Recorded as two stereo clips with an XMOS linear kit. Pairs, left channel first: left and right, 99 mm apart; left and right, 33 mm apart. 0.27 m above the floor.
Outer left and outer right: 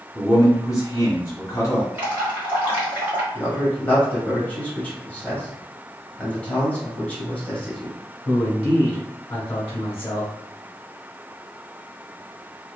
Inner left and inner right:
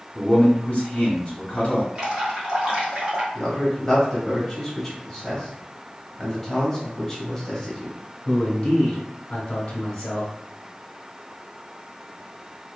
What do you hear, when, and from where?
0.1 s a man speaking: 35° left (ahead or behind), 1.2 m
1.9 s dripping: 20° right (ahead or behind), 1.6 m
3.3 s a man speaking: 15° left (ahead or behind), 1.1 m
8.2 s a man speaking: 20° left (ahead or behind), 1.1 m